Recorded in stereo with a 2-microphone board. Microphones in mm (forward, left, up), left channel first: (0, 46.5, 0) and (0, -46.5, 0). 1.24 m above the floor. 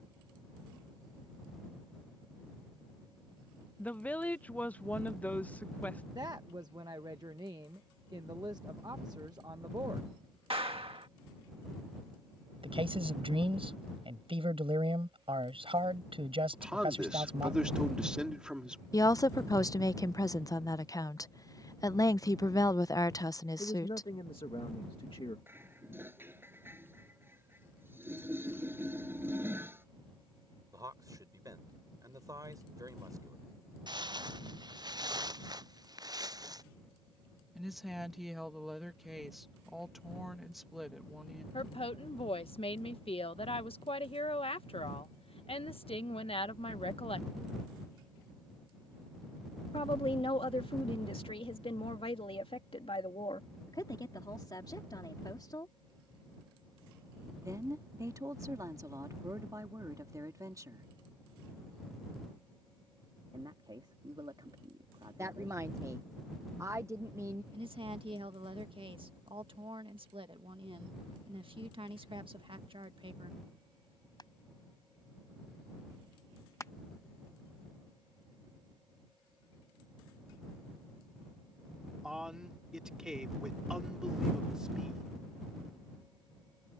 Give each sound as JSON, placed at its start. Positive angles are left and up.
{"t": 3.8, "sound": "a woman speaking", "side_deg": 15}
{"t": 6.2, "sound": "a woman speaking", "side_deg": -45}
{"t": 10.5, "sound": "a clap", "side_deg": -75}
{"t": 12.6, "sound": "a man speaking", "side_deg": -70}
{"t": 16.5, "sound": "a man speaking", "side_deg": -10}
{"t": 18.9, "sound": "a woman speaking", "side_deg": 40}
{"t": 23.6, "sound": "a man speaking", "side_deg": 65}
{"t": 25.5, "sound": "dishes clattering", "side_deg": -25}
{"t": 30.7, "sound": "a man speaking", "side_deg": -40}
{"t": 33.9, "sound": "footsteps", "side_deg": -50}
{"t": 37.5, "sound": "a woman speaking", "side_deg": 0}
{"t": 41.5, "sound": "a woman speaking", "side_deg": 80}
{"t": 49.7, "sound": "a woman speaking", "side_deg": 75}
{"t": 53.7, "sound": "a woman speaking", "side_deg": 45}
{"t": 57.4, "sound": "a woman speaking", "side_deg": -35}
{"t": 63.3, "sound": "a man speaking", "side_deg": -50}
{"t": 65.2, "sound": "a woman speaking", "side_deg": -30}
{"t": 67.5, "sound": "a woman speaking", "side_deg": -65}
{"t": 74.2, "sound": "crushing", "side_deg": 45}
{"t": 76.6, "sound": "crushing", "side_deg": 30}
{"t": 82.0, "sound": "a man speaking", "side_deg": -5}